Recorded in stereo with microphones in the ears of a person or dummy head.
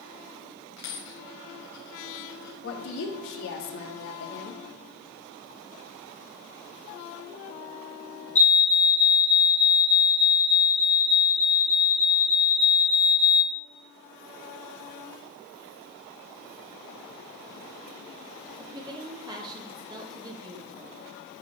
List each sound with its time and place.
0.8 s a dropped coin: 70° left (ahead or behind), 3.5 m
2.6 s a woman speaking: 70° left (ahead or behind), 1.8 m
8.3 s a fire alarm: 55° left (ahead or behind), 2.5 m
18.6 s a woman speaking: 20° right (ahead or behind), 1.3 m